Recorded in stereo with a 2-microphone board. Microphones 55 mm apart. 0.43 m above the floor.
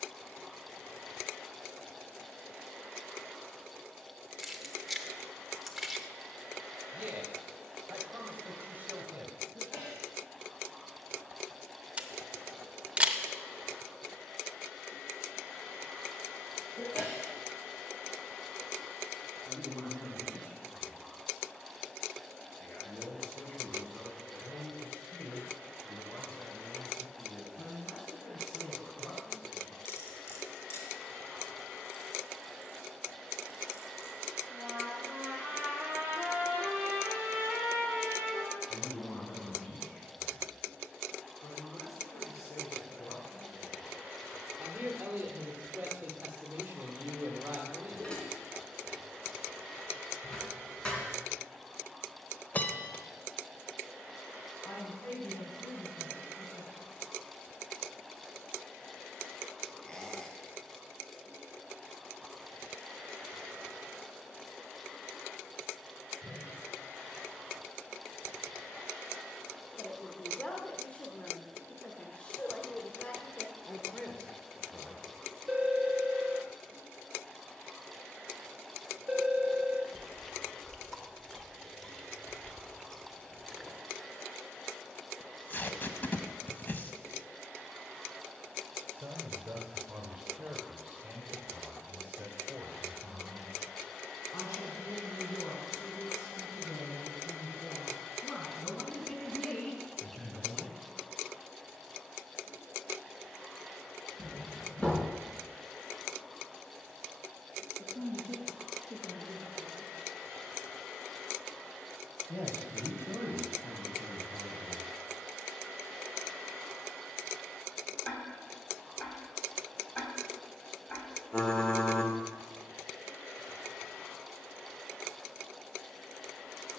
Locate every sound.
4.4 s keys jangling: 5° right (ahead or behind), 0.8 m
6.9 s a man speaking: 35° right (ahead or behind), 1.8 m
9.6 s a sneeze: 5° left (ahead or behind), 2.5 m
12.0 s a camera shutter: 20° right (ahead or behind), 0.7 m
16.8 s a sneeze: 15° left (ahead or behind), 5.5 m
19.4 s a man speaking: 35° left (ahead or behind), 5 m
22.6 s a man speaking: 35° left (ahead or behind), 2.5 m
27.6 s a man speaking: 70° left (ahead or behind), 3.5 m
29.9 s cutlery clinking: 55° left (ahead or behind), 1.8 m
34.4 s a trumpet: 30° right (ahead or behind), 6.5 m
38.7 s a man speaking: 30° left (ahead or behind), 4.5 m
41.4 s a man speaking: 80° left, 4.5 m
44.6 s a man speaking: 20° right (ahead or behind), 1.7 m
47.7 s dishes clattering: 20° left (ahead or behind), 2.5 m
52.5 s a bell: 35° left (ahead or behind), 0.8 m
54.6 s a woman speaking: 55° left (ahead or behind), 3.5 m
59.8 s a squeak: 15° left (ahead or behind), 1.7 m
66.2 s a whoosh: 15° left (ahead or behind), 1.2 m
69.8 s a woman speaking: 25° left (ahead or behind), 1.3 m
73.7 s a man speaking: 15° left (ahead or behind), 1.4 m
75.5 s a phone ringing: 25° right (ahead or behind), 1.0 m
80.0 s chewing: 10° left (ahead or behind), 0.8 m
85.2 s tape being pulled: 35° left (ahead or behind), 0.8 m
88.9 s a man speaking: 30° right (ahead or behind), 1.5 m
94.3 s a woman speaking: 75° left (ahead or behind), 3.5 m
98.2 s a man speaking: 15° left (ahead or behind), 4.5 m
104.2 s a doorbell: 20° left (ahead or behind), 5.5 m
107.8 s a woman speaking: 15° left (ahead or behind), 6 m
112.3 s a man speaking: 50° left (ahead or behind), 2.5 m
118.0 s ticking: 25° left (ahead or behind), 6.5 m
121.3 s typing on a keyboard: 20° left (ahead or behind), 1.5 m